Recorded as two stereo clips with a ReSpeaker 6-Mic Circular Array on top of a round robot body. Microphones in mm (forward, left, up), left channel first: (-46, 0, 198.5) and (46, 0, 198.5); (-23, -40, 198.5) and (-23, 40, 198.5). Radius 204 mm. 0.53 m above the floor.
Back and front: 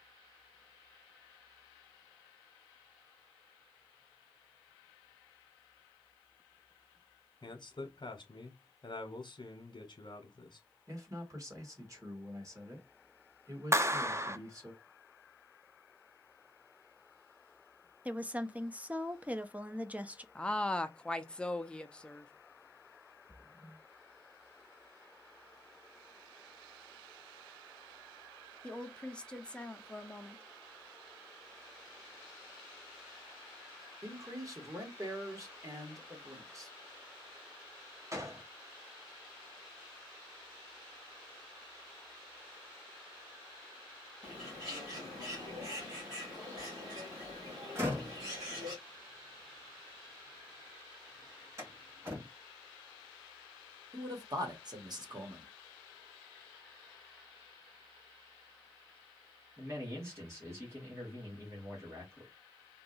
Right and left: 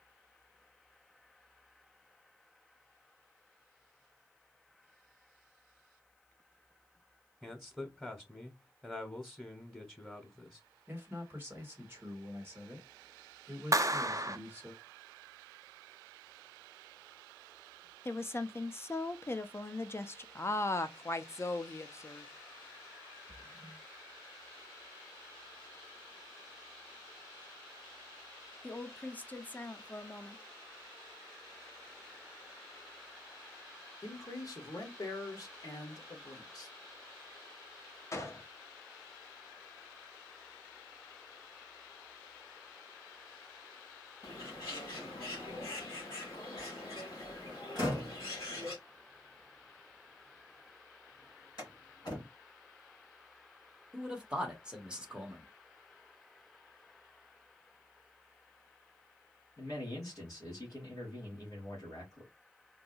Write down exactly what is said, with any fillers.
Can't slip past me, and I will soon get you out of this. If not precisely true when I said it, it was true to do so. There was something so pitiful in the gesture. Ah, quite so, he observed. The old priest stood silent for a moment. Increase of rent bearers and of rents. Who would have thought it, said Missus Coleman. In many instances, he can intervene even more directly.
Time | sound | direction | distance
7.4 | a man speaking | straight behind | 1.0 m
10.9 | a man speaking | 35° left | 1.7 m
13.7 | a clap | 55° left | 0.5 m
18.1 | a woman speaking | 60° right | 0.7 m
20.4 | a woman speaking | 105° right | 0.7 m
23.3 | a splash | 100° left | 0.7 m
28.6 | a woman speaking | 115° right | 0.8 m
34.0 | a man speaking | 50° right | 1.4 m
38.1 | a gunshot | 45° right | 1.0 m
44.2 | a bird | 45° right | 2.5 m
47.8 | a door slam | 55° right | 2.5 m
53.9 | a man speaking | 15° left | 1.5 m
59.6 | a man speaking | 55° right | 2.5 m